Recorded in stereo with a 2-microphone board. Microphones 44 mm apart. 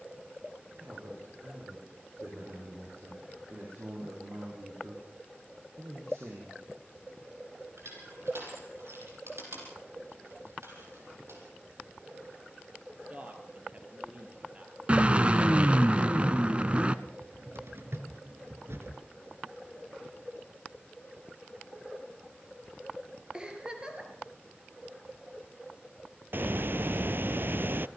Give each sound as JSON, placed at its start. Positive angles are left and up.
{"t": 0.8, "sound": "a man speaking", "side_deg": -70, "distance_m": 9.5}
{"t": 7.8, "sound": "crushing", "side_deg": -70, "distance_m": 7.5}
{"t": 13.0, "sound": "a man speaking", "side_deg": -30, "distance_m": 4.0}
{"t": 14.9, "sound": "a drill", "side_deg": -30, "distance_m": 1.0}
{"t": 17.1, "sound": "a cupboard door", "side_deg": -65, "distance_m": 3.0}
{"t": 23.3, "sound": "a giggle", "side_deg": -15, "distance_m": 3.5}
{"t": 26.3, "sound": "a bird", "side_deg": -55, "distance_m": 0.6}